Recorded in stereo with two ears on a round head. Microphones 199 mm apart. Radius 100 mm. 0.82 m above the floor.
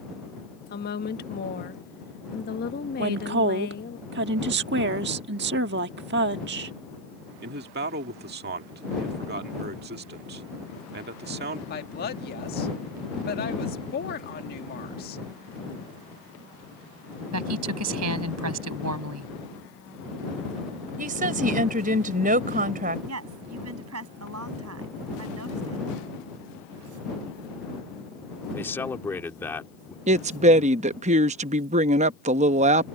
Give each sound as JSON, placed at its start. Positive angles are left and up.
{"t": 0.7, "sound": "a woman speaking", "side_deg": 45}
{"t": 3.0, "sound": "a woman speaking", "side_deg": -50}
{"t": 7.4, "sound": "a man speaking", "side_deg": -50}
{"t": 11.7, "sound": "a woman speaking", "side_deg": 45}
{"t": 17.3, "sound": "a woman speaking", "side_deg": -85}
{"t": 21.0, "sound": "a woman speaking", "side_deg": -35}
{"t": 23.1, "sound": "a woman speaking", "side_deg": -75}
{"t": 28.5, "sound": "a man speaking", "side_deg": 10}
{"t": 30.1, "sound": "a woman speaking", "side_deg": -30}